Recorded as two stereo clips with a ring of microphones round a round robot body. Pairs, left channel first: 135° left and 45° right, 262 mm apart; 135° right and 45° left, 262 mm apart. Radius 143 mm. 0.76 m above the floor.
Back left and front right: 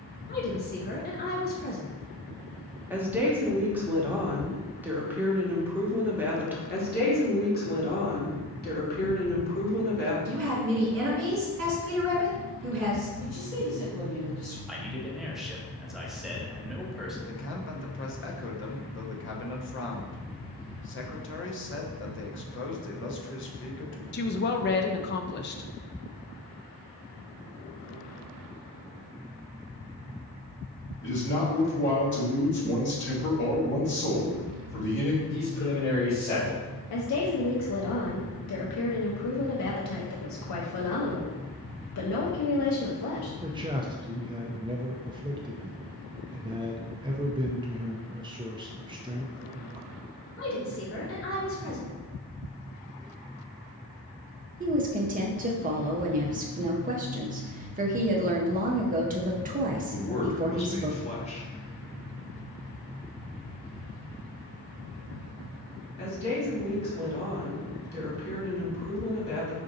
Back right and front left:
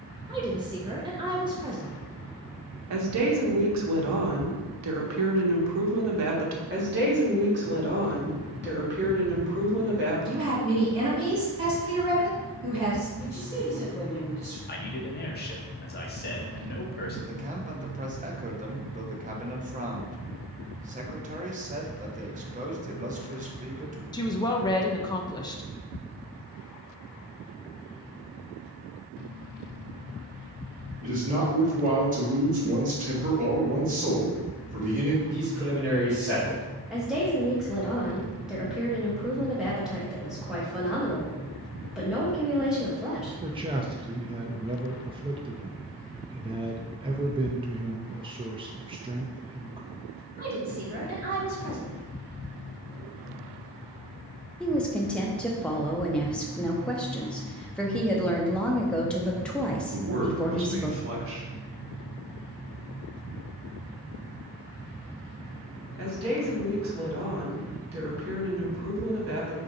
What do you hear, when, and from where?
0.3 s a woman speaking: 110° left, 0.7 m
2.9 s a woman speaking: 40° left, 1.0 m
6.7 s a woman speaking: 85° left, 1.7 m
10.2 s a woman speaking: 15° right, 1.6 m
13.2 s a woman speaking: 145° left, 2 m
14.7 s a man speaking: 130° right, 1.0 m
17.3 s a man speaking: 100° left, 0.9 m
24.1 s a woman speaking: 160° left, 0.5 m
31.0 s a man speaking: 100° left, 1.7 m
35.3 s a man speaking: 80° left, 1.9 m
36.9 s a woman speaking: 130° left, 0.8 m
43.4 s a man speaking: straight ahead, 0.5 m
50.4 s a woman speaking: 100° left, 2 m
54.6 s a woman speaking: 50° right, 0.6 m
59.9 s a man speaking: 70° left, 1.2 m
66.0 s a woman speaking: 80° left, 2.0 m